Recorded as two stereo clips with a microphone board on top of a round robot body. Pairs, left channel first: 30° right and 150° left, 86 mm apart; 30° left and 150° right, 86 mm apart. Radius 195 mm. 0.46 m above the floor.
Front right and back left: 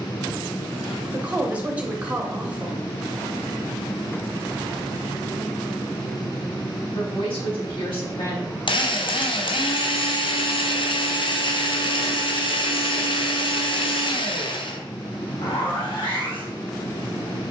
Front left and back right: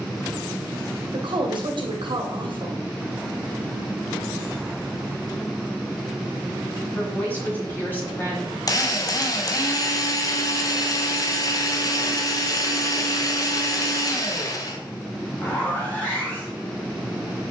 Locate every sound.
1.1 s a woman speaking: 135° right, 1.9 m
7.0 s a woman speaking: 35° right, 3.5 m
8.7 s a drill: 15° right, 1.1 m
15.4 s a zipper: 40° right, 2.5 m